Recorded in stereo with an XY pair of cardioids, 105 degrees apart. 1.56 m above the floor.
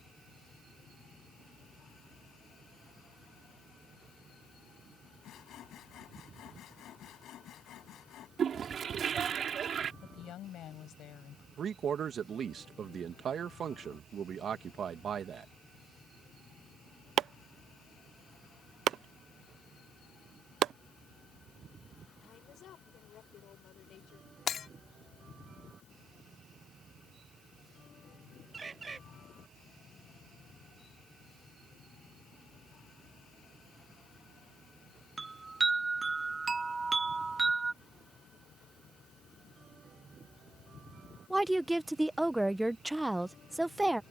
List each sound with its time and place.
5.2 s sawing: 70° left
8.4 s a toilet flushing: 55° right
10.0 s a woman speaking: 70° left
11.6 s a man speaking: 55° right
17.2 s chopping: 65° right
22.2 s a woman speaking: 65° left
24.5 s breaking glass: 50° left
28.5 s a bird: 30° right
35.2 s a chime: 30° right
41.3 s a woman speaking: 10° right